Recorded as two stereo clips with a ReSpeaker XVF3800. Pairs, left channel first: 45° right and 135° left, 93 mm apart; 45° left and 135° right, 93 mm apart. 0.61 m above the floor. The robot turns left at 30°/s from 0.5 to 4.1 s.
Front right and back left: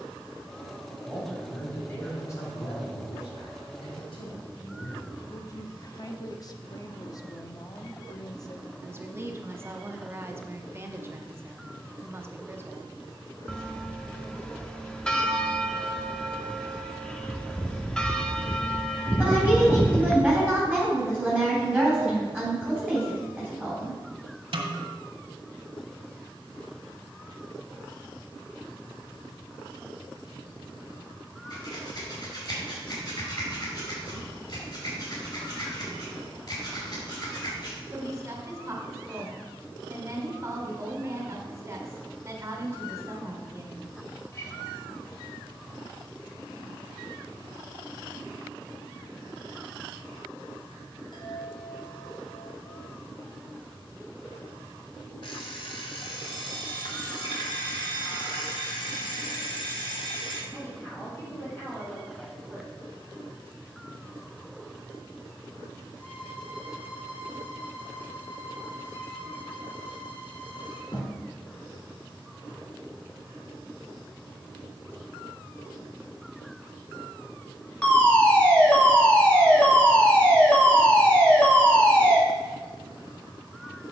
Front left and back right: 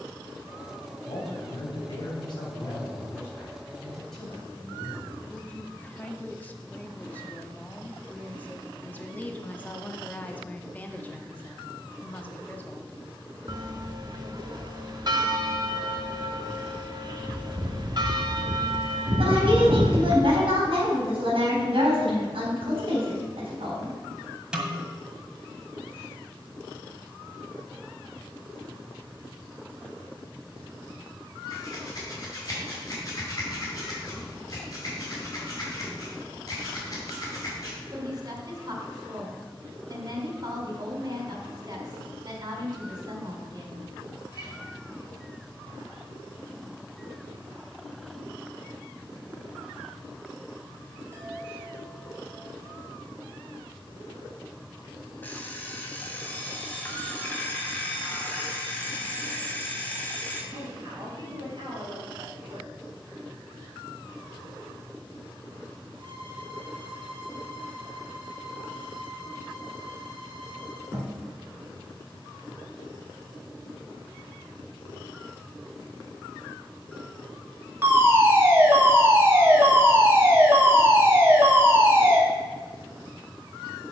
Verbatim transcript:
Kindly explain what you are mom. I was relieved when I saw one of the rides wearing a bandage around his neck. It must be Griswold. But I really think you would better not meddle with little American girls in an uncultivated petty form. So he stuffed his pockets full, and then he followed the old man up the steps and out into the sunlight again.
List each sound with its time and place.
1.1 s a man speaking: 50° left, 3.5 m; by 5.2 s 40° right, 3.5 m
5.2 s a woman speaking: 20° right, 0.7 m
8.8 s a woman speaking: 100° left, 0.9 m
13.5 s a bell: 125° right, 0.8 m
19.2 s a woman speaking: 130° right, 3.5 m
24.5 s a snare drum: 145° left, 1.5 m
31.5 s scissors: 10° right, 4.5 m
37.9 s a woman speaking: 170° right, 2.5 m
44.3 s a guitar: 5° left, 2.5 m
51.1 s a chime: 70° right, 2.5 m
55.2 s an alarm clock: 25° right, 1.4 m
60.5 s a woman speaking: 110° right, 4.5 m
66.0 s a violin: 110° right, 3.5 m
70.9 s a thud: 75° right, 2.5 m
77.8 s a fire alarm: 105° right, 1.8 m